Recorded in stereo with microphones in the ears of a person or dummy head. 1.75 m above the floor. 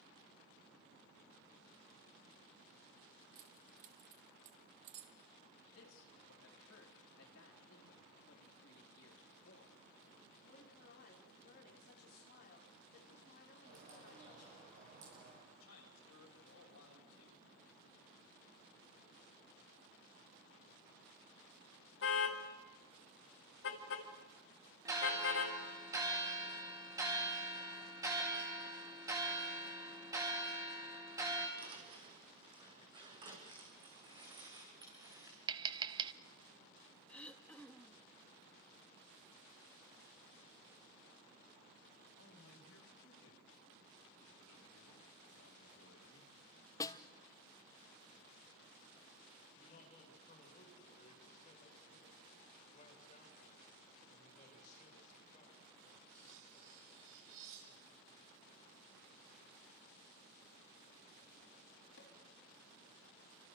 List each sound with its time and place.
3.4 s keys jangling: 50° right (ahead or behind), 3.5 m; by 5.1 s 35° right (ahead or behind), 1.4 m
5.7 s a man speaking: 70° left (ahead or behind), 4 m
10.5 s a woman speaking: 50° left (ahead or behind), 4.5 m
13.7 s a bird: 45° right (ahead or behind), 10 m
15.5 s a man speaking: 90° left, 6 m
22.0 s a car horn: 60° left (ahead or behind), 2 m
24.9 s a bell: 20° right (ahead or behind), 3 m
31.6 s footsteps: 35° right (ahead or behind), 3.5 m; by 35.4 s 20° right (ahead or behind), 7.5 m
35.5 s tapping: 25° right (ahead or behind), 0.9 m
37.1 s throat clearing: 5° left (ahead or behind), 1.9 m
42.2 s a man speaking: 85° left, 4.5 m
46.8 s a snare drum: 20° left (ahead or behind), 1.1 m
49.5 s a man speaking: 35° left (ahead or behind), 7 m
56.1 s cutlery clinking: 75° right (ahead or behind), 7 m
62.0 s a pop: 75° left (ahead or behind), 5.5 m